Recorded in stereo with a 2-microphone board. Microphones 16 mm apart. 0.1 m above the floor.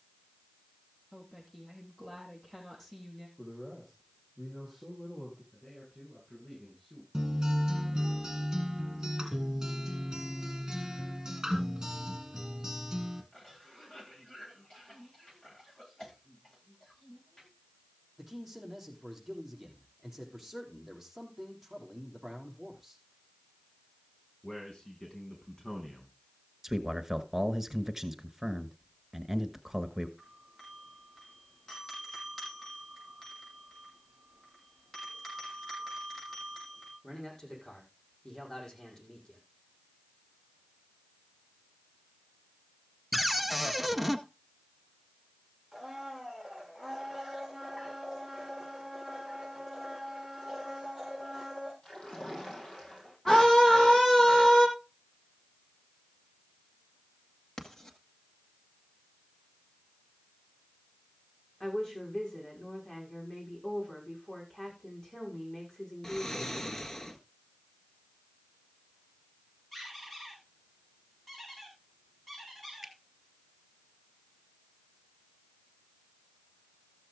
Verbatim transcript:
Oh, Becky, I am glad I cannot see you yet. For the rest, we know so little of the day or two after leaving Soup. The king sent a message for his gillies again, and said for certain there was something troubling the brown horse. Where is he getting the plutonium? Sweetwater felt all his convictions confirmed, and ended the colloquy. Running up to the car, he held out his hand to Mitya. I wish your visit at Northanger may be over before Captain Tilney makes his engagement.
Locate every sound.
1.1 s a woman speaking: 15° left (ahead or behind), 5.5 m
3.4 s a man speaking: 10° left (ahead or behind), 5 m
5.5 s a man speaking: 60° left (ahead or behind), 8 m
7.1 s a guitar: 35° right (ahead or behind), 3 m
13.3 s a cough: 35° left (ahead or behind), 8.5 m
18.2 s a man speaking: 5° right (ahead or behind), 3.5 m
24.4 s a man speaking: 60° left (ahead or behind), 4.5 m
26.6 s a man speaking: 25° right (ahead or behind), 1.1 m
30.2 s a doorbell: 15° left (ahead or behind), 6 m
37.0 s a man speaking: 45° left (ahead or behind), 5.5 m
43.1 s a cupboard door: centre (ahead or behind), 0.7 m
45.7 s a blender: 5° left (ahead or behind), 5 m
51.8 s a splash: 70° left (ahead or behind), 7.5 m
53.2 s a scream: 25° left (ahead or behind), 5 m
57.6 s writing: 30° left (ahead or behind), 1.7 m
61.6 s a woman speaking: 45° left (ahead or behind), 8 m
66.0 s snoring: 30° left (ahead or behind), 1.1 m
69.7 s a squeak: 20° left (ahead or behind), 5.5 m
72.8 s a finger snap: 10° right (ahead or behind), 1.3 m